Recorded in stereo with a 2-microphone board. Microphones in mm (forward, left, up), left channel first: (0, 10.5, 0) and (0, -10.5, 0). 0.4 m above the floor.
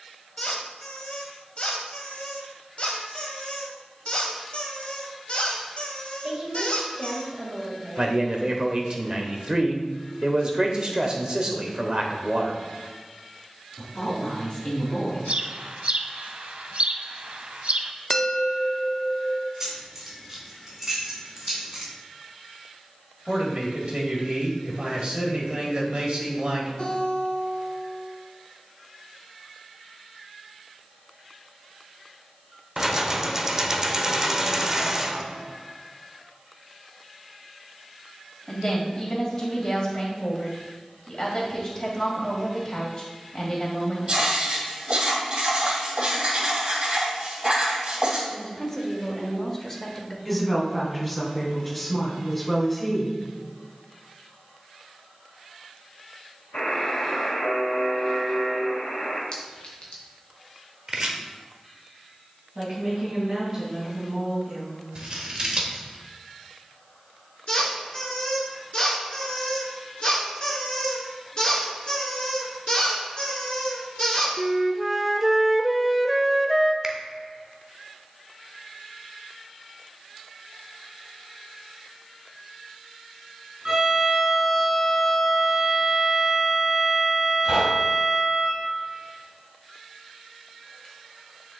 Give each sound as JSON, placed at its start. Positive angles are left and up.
{"t": 0.4, "sound": "a squeak", "side_deg": 65, "distance_m": 1.3}
{"t": 6.2, "sound": "a woman speaking", "side_deg": -50, "distance_m": 1.8}
{"t": 8.0, "sound": "a man speaking", "side_deg": -35, "distance_m": 1.1}
{"t": 13.8, "sound": "a woman speaking", "side_deg": 35, "distance_m": 3.0}
{"t": 15.3, "sound": "a bird", "side_deg": -75, "distance_m": 0.5}
{"t": 18.1, "sound": "a bell", "side_deg": 25, "distance_m": 0.7}
{"t": 19.6, "sound": "keys jangling", "side_deg": -20, "distance_m": 3.0}
{"t": 23.3, "sound": "a man speaking", "side_deg": -50, "distance_m": 1.9}
{"t": 26.8, "sound": "a guitar", "side_deg": 45, "distance_m": 3.0}
{"t": 32.8, "sound": "keys jangling", "side_deg": -25, "distance_m": 0.6}
{"t": 38.5, "sound": "a woman speaking", "side_deg": 30, "distance_m": 2.5}
{"t": 44.1, "sound": "writing", "side_deg": -50, "distance_m": 2.5}
{"t": 48.3, "sound": "a woman speaking", "side_deg": 20, "distance_m": 1.4}
{"t": 50.2, "sound": "a woman speaking", "side_deg": 5, "distance_m": 3.0}
{"t": 56.5, "sound": "a buzzer", "side_deg": 50, "distance_m": 2.0}
{"t": 59.3, "sound": "a clink", "side_deg": 40, "distance_m": 2.0}
{"t": 60.9, "sound": "chopping", "side_deg": -35, "distance_m": 1.1}
{"t": 62.5, "sound": "a woman speaking", "side_deg": -15, "distance_m": 2.5}
{"t": 65.0, "sound": "scissors", "side_deg": -45, "distance_m": 1.6}
{"t": 67.5, "sound": "a squeak", "side_deg": 35, "distance_m": 3.5}
{"t": 74.4, "sound": "a flute", "side_deg": 0, "distance_m": 0.5}
{"t": 76.8, "sound": "a finger snap", "side_deg": -25, "distance_m": 0.8}
{"t": 83.7, "sound": "a violin", "side_deg": -30, "distance_m": 3.0}
{"t": 87.5, "sound": "knocking", "side_deg": -45, "distance_m": 3.0}